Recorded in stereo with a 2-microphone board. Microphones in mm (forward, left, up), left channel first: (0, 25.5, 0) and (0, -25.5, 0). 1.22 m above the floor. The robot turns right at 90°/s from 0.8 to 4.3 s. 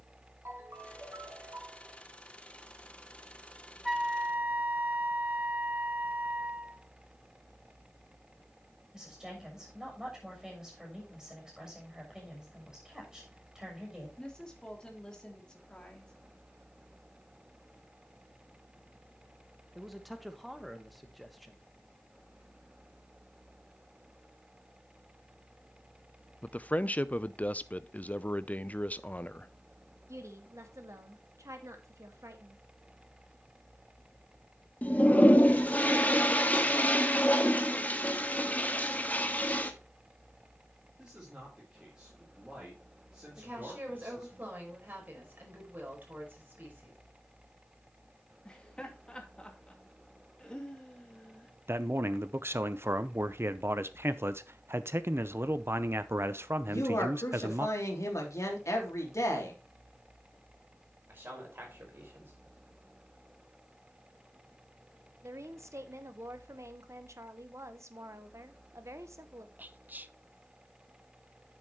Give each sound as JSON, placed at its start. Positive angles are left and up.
{"t": 0.5, "sound": "a ringtone", "azimuth_deg": -125, "distance_m": 5.0}
{"t": 3.9, "sound": "a flute", "azimuth_deg": -170, "distance_m": 0.6}
{"t": 8.9, "sound": "a woman speaking", "side_deg": -15, "distance_m": 6.5}
{"t": 14.2, "sound": "a woman speaking", "side_deg": 15, "distance_m": 3.0}
{"t": 19.8, "sound": "a man speaking", "side_deg": 0, "distance_m": 1.4}
{"t": 26.4, "sound": "a man speaking", "side_deg": 30, "distance_m": 0.5}
{"t": 30.1, "sound": "a woman speaking", "side_deg": -70, "distance_m": 1.9}
{"t": 34.8, "sound": "a toilet flushing", "side_deg": 30, "distance_m": 1.1}
{"t": 41.0, "sound": "a man speaking", "side_deg": -20, "distance_m": 4.0}
{"t": 43.4, "sound": "a woman speaking", "side_deg": -35, "distance_m": 4.5}
{"t": 48.5, "sound": "laughter", "side_deg": 15, "distance_m": 2.5}
{"t": 51.7, "sound": "a man speaking", "side_deg": -50, "distance_m": 0.7}
{"t": 56.7, "sound": "a man speaking", "side_deg": 75, "distance_m": 3.0}
{"t": 61.1, "sound": "a man speaking", "side_deg": -40, "distance_m": 5.5}
{"t": 65.2, "sound": "a woman speaking", "side_deg": -65, "distance_m": 1.1}
{"t": 69.6, "sound": "whispering", "side_deg": -35, "distance_m": 0.7}